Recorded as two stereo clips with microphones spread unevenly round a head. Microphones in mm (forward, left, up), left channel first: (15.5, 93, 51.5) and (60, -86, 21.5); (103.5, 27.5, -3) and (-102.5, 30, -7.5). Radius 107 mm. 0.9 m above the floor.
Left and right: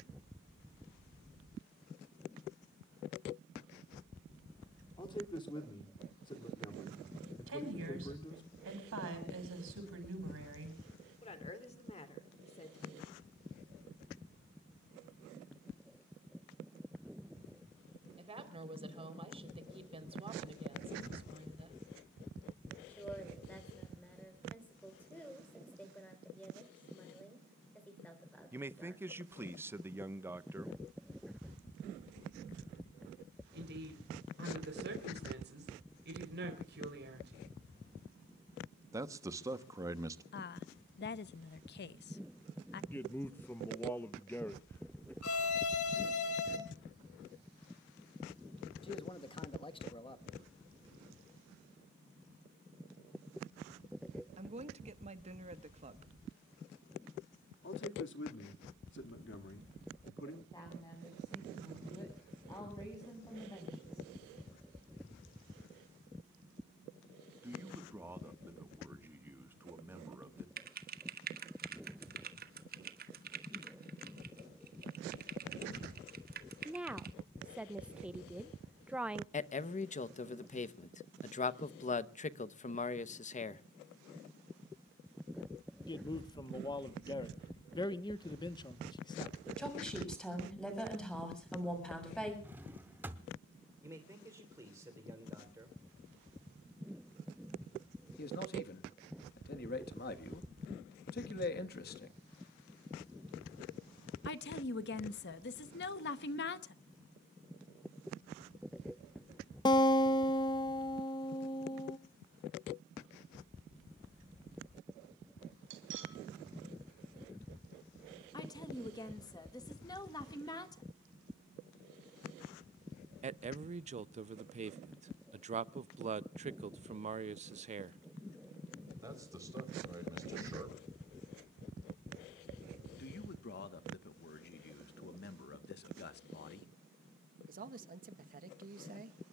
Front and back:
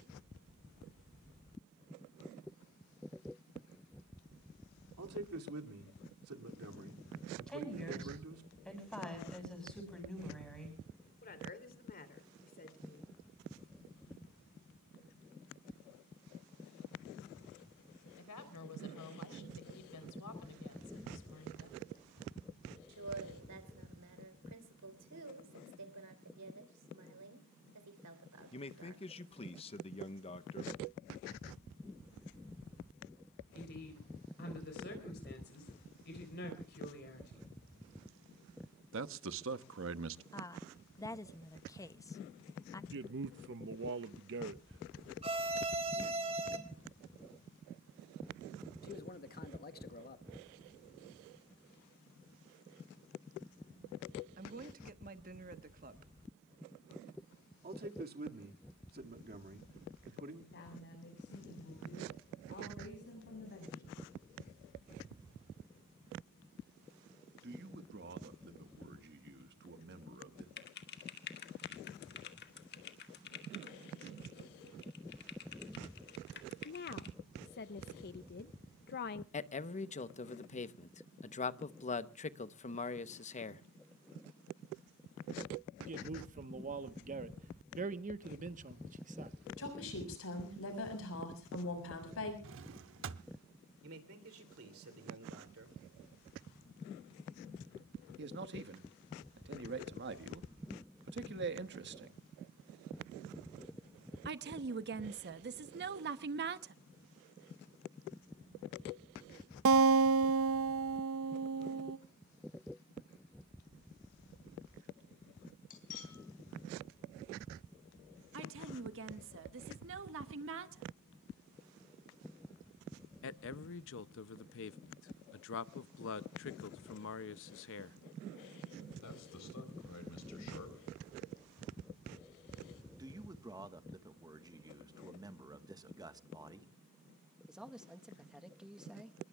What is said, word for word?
I'll take this with me, said Montgomery. Ten years and five as a supernumerary. What on earth is the matter? He said to me. If Abner was at home, I should think he'd been swapping again, said Miss Miranda. Sure, that's a matter of principle, too, said Stepan Arkadyevich, smiling, as he felt about it. You may think as you please, said the young doctor. Indeed, under the circumstances, it is no peculiarity. That's the stuff, cried Mister Ah, that is another case. I had moved from the wall of the garret. She was one of the kind that likes to grow up. I'm going to get my dinner at the club. I'll take this with me, said Montgomery, and putting down I'll raise them from the bench. Do you withdraw the, the, the word you use to a member of the... Now, said Miss Katydid, drawing... At every jolt over the pavement, a drop of blood trickled from Marius's hair. He had moved from the wall of the garret, very near to the bench on which he sat. Chop of sheep's tongue, liver and heart, and one pound of bacon. You may think as you please, said the young doctor. He is not even, at any rate to my view, particularly interesting. I tell you again, sir, this is no laughing matter. At every jolt over the pavement, a drop of blood trickled from Marius's hair. That's the stuff, cried Mister Sharp. Do you withdraw the flippant words you use to a member of this august body? Is all this unsympathetic, do you say?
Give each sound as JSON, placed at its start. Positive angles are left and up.
{"t": 5.0, "sound": "a man speaking", "azimuth_deg": 175, "distance_m": 2.5}
{"t": 7.5, "sound": "a woman speaking", "azimuth_deg": -90, "distance_m": 7.0}
{"t": 11.2, "sound": "a woman speaking", "azimuth_deg": 45, "distance_m": 3.0}
{"t": 18.2, "sound": "a woman speaking", "azimuth_deg": -15, "distance_m": 3.5}
{"t": 22.9, "sound": "a woman speaking", "azimuth_deg": -170, "distance_m": 4.0}
{"t": 28.5, "sound": "a man speaking", "azimuth_deg": -30, "distance_m": 0.6}
{"t": 33.5, "sound": "a woman speaking", "azimuth_deg": -50, "distance_m": 3.5}
{"t": 38.9, "sound": "a man speaking", "azimuth_deg": -150, "distance_m": 0.9}
{"t": 40.3, "sound": "a woman speaking", "azimuth_deg": 75, "distance_m": 0.7}
{"t": 42.9, "sound": "a man speaking", "azimuth_deg": -170, "distance_m": 0.7}
{"t": 45.2, "sound": "a violin", "azimuth_deg": 115, "distance_m": 3.5}
{"t": 48.8, "sound": "a man speaking", "azimuth_deg": 40, "distance_m": 1.3}
{"t": 54.4, "sound": "a woman speaking", "azimuth_deg": -130, "distance_m": 1.2}
{"t": 57.6, "sound": "a man speaking", "azimuth_deg": 135, "distance_m": 2.0}
{"t": 60.5, "sound": "a woman speaking", "azimuth_deg": 35, "distance_m": 7.0}
{"t": 67.4, "sound": "a man speaking", "azimuth_deg": -150, "distance_m": 1.3}
{"t": 70.6, "sound": "typing on a keyboard", "azimuth_deg": -45, "distance_m": 1.6}
{"t": 76.7, "sound": "a woman speaking", "azimuth_deg": -5, "distance_m": 0.6}
{"t": 79.3, "sound": "a man speaking", "azimuth_deg": 50, "distance_m": 0.9}
{"t": 85.9, "sound": "a man speaking", "azimuth_deg": 170, "distance_m": 1.0}
{"t": 89.6, "sound": "a woman speaking", "azimuth_deg": 20, "distance_m": 7.0}
{"t": 92.4, "sound": "a drawer", "azimuth_deg": -160, "distance_m": 0.8}
{"t": 93.8, "sound": "a man speaking", "azimuth_deg": -150, "distance_m": 3.5}
{"t": 98.2, "sound": "a man speaking", "azimuth_deg": 150, "distance_m": 1.4}
{"t": 104.2, "sound": "a woman speaking", "azimuth_deg": 145, "distance_m": 0.9}
{"t": 109.7, "sound": "a guitar", "azimuth_deg": 175, "distance_m": 0.6}
{"t": 115.7, "sound": "cutlery clinking", "azimuth_deg": -55, "distance_m": 3.5}
{"t": 118.3, "sound": "a woman speaking", "azimuth_deg": 180, "distance_m": 1.6}
{"t": 123.2, "sound": "a man speaking", "azimuth_deg": -30, "distance_m": 0.5}
{"t": 129.0, "sound": "a man speaking", "azimuth_deg": -5, "distance_m": 4.0}
{"t": 133.0, "sound": "a man speaking", "azimuth_deg": 115, "distance_m": 1.1}
{"t": 137.5, "sound": "a man speaking", "azimuth_deg": -95, "distance_m": 1.0}